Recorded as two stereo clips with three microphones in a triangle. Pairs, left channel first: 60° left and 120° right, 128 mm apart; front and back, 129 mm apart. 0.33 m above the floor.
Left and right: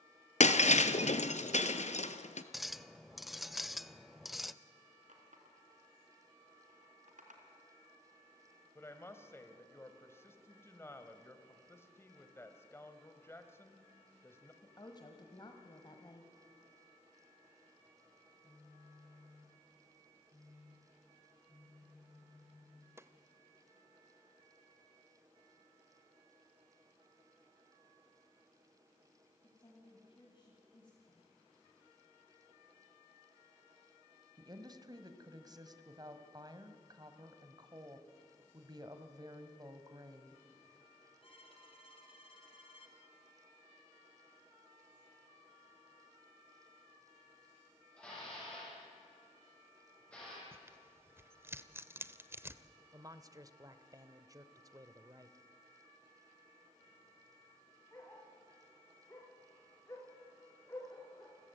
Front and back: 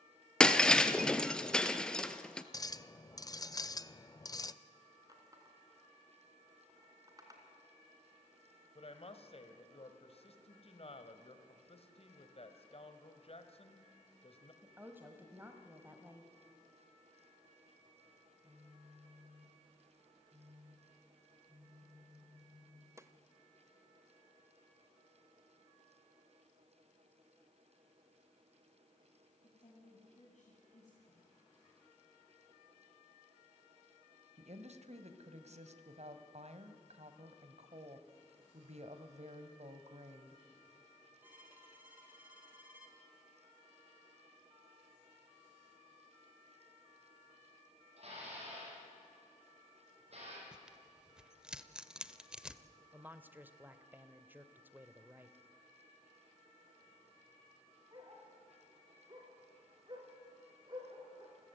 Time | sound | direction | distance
0.4 | breaking glass | 85° left | 1.0 m
2.5 | a clink | 30° right | 0.5 m
5.1 | a running tap | 120° right | 3 m
8.8 | a woman speaking | 5° right | 1.9 m
14.6 | a woman speaking | 110° left | 1.7 m
18.2 | a phone buzzing | 100° left | 9.5 m
23.0 | a snare drum | 155° right | 1.0 m
29.4 | a woman speaking | 15° left | 3 m
34.4 | a woman speaking | 170° right | 1.5 m
41.2 | a violin | 105° left | 3 m
48.0 | dishes clattering | 140° left | 7.5 m
50.5 | tearing paper | 110° right | 0.7 m
52.9 | a man speaking | 120° right | 1.0 m
57.9 | a dog barking | 125° left | 2.5 m